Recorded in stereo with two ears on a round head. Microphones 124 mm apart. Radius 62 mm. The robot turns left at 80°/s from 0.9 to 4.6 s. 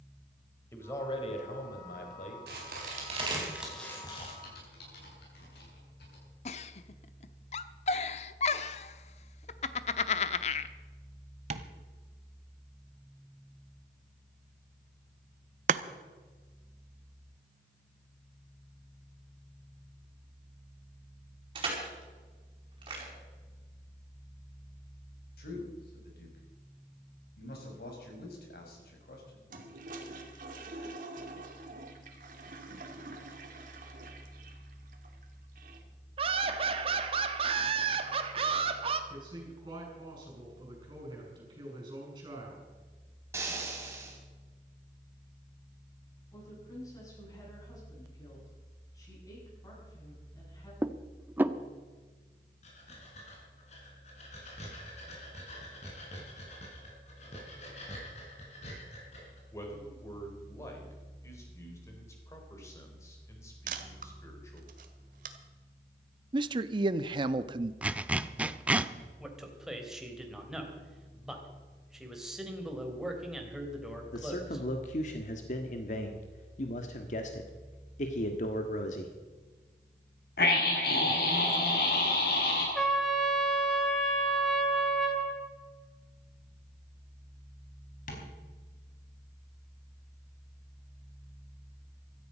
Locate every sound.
0.7 s a man speaking: 160° left, 3 m; by 2.4 s 45° left, 3 m
2.5 s a crack: 80° right, 5 m; by 4.3 s 50° left (ahead or behind), 5 m
4.4 s typing on a keyboard: 75° left (ahead or behind), 7.5 m; by 6.2 s 85° left, 7.5 m
6.5 s a giggle: 45° left (ahead or behind), 0.7 m
11.5 s tapping: 50° right (ahead or behind), 1.1 m
15.7 s chopping: 55° right (ahead or behind), 0.6 m
21.6 s crushing: 35° right (ahead or behind), 5.5 m
25.4 s a man speaking: 80° left, 5.5 m
29.5 s a toilet flushing: 60° right (ahead or behind), 2.5 m
36.2 s laughter: 40° right (ahead or behind), 1.8 m
39.1 s a man speaking: 30° right (ahead or behind), 7 m
43.3 s frying: 20° right (ahead or behind), 3.5 m
46.3 s a woman speaking: 25° left (ahead or behind), 9 m
50.8 s dishes clattering: 15° right (ahead or behind), 0.6 m
52.6 s breathing: 45° left (ahead or behind), 5 m
59.5 s a man speaking: 20° left (ahead or behind), 4 m
63.7 s a camera shutter: 60° right (ahead or behind), 1.7 m
66.3 s a man speaking: 35° right (ahead or behind), 0.7 m
67.8 s a zipper: 10° right (ahead or behind), 0.5 m
69.2 s a man speaking: 5° right (ahead or behind), 3 m
74.1 s a man speaking: 60° left (ahead or behind), 1.4 m
80.4 s a scream: 80° left, 7 m
82.8 s a trumpet: centre (ahead or behind), 2.5 m
88.1 s tapping: 65° left (ahead or behind), 4 m